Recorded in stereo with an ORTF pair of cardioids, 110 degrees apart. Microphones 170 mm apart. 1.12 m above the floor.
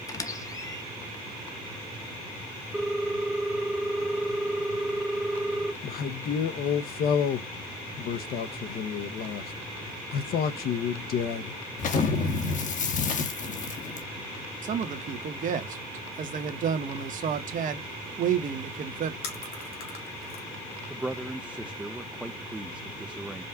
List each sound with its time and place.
0.1 s a squeak: 20° left, 0.8 m
2.7 s a ringtone: 5° right, 0.8 m
5.8 s a man speaking: 60° left, 0.9 m
11.8 s an explosion: 50° left, 1.1 m
14.6 s a man speaking: 50° right, 1.2 m
19.2 s chewing: 65° left, 2.5 m
20.9 s a man speaking: 5° right, 0.6 m